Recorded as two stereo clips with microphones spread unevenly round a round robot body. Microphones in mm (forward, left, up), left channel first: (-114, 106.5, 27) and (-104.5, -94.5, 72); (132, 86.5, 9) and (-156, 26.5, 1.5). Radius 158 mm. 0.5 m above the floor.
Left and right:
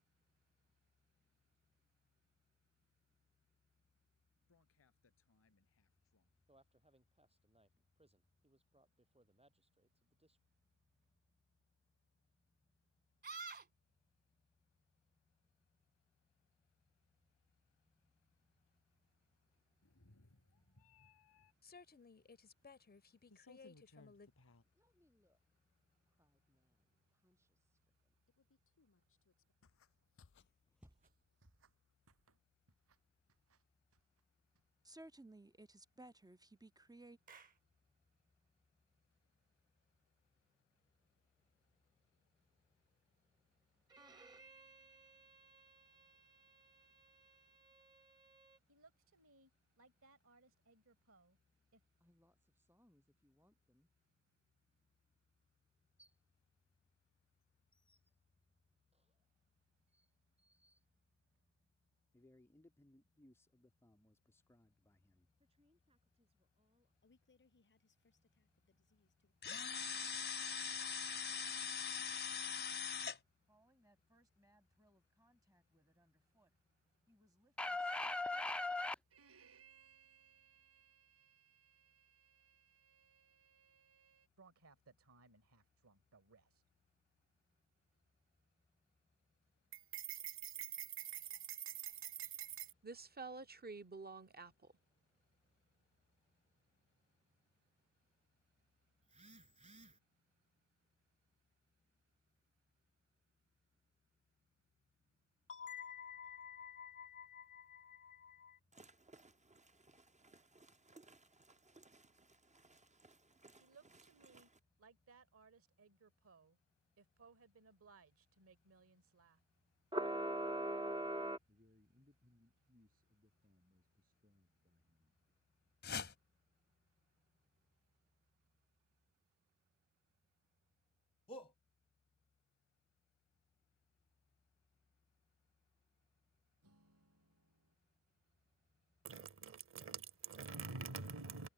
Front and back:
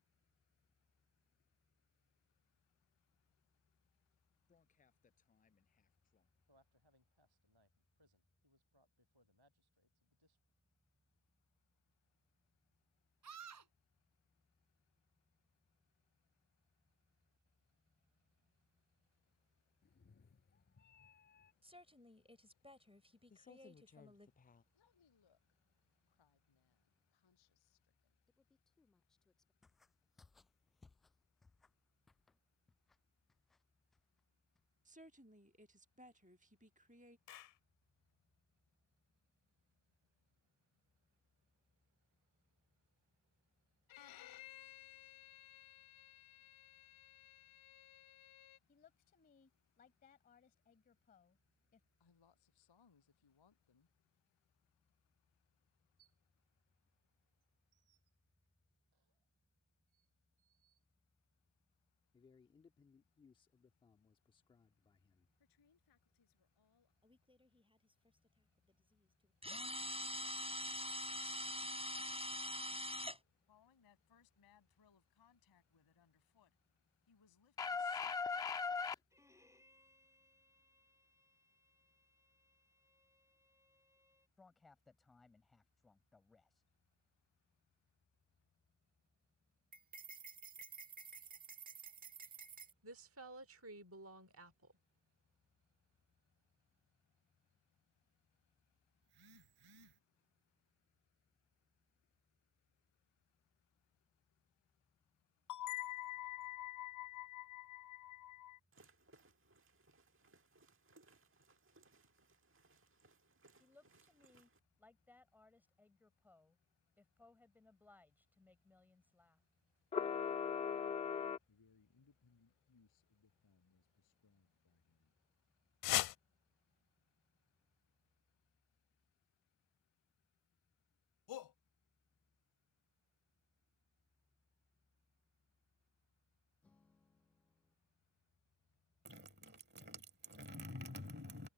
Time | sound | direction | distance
4.5 | a man speaking | 75° left | ?
6.5 | a man speaking | 145° right | ?
13.2 | a scream | 125° right | ?
19.8 | a cat meowing | 70° left | ?
21.6 | a woman speaking | 120° left | ?
23.3 | a woman speaking | 75° left | ?
24.7 | a woman speaking | 5° right | ?
28.3 | a woman speaking | 100° left | ?
29.6 | footsteps | 100° left | ?
34.9 | a woman speaking | 165° right | ?
37.3 | a clap | 30° right | ?
43.9 | a violin | 10° right | ?
48.7 | a woman speaking | 55° right | ?
52.0 | a woman speaking | 5° right | ?
56.0 | a squeak | 145° right | ?
62.1 | a man speaking | 70° left | ?
65.4 | a woman speaking | 15° right | ?
67.0 | a woman speaking | 120° left | ?
69.4 | a drill | 120° left | ?
73.5 | a woman speaking | 5° right | ?
77.6 | a scream | 70° left | ?
79.1 | a violin | 85° right | ?
84.4 | a man speaking | 75° right | ?
89.7 | cutlery clinking | 105° right | ?
92.8 | a woman speaking | 130° right | ?
99.0 | a phone buzzing | 140° right | ?
105.5 | a bell | 35° left | ?
108.7 | a rattle | 145° right | ?
113.6 | a woman speaking | 85° right | ?
119.9 | a camera shutter | 20° right | ?
121.5 | a man speaking | 25° right | ?
125.8 | a whoosh | 35° left | ?
131.3 | a shout | 30° left | ?
136.6 | a guitar | 75° right | ?
139.1 | dripping | 105° right | ?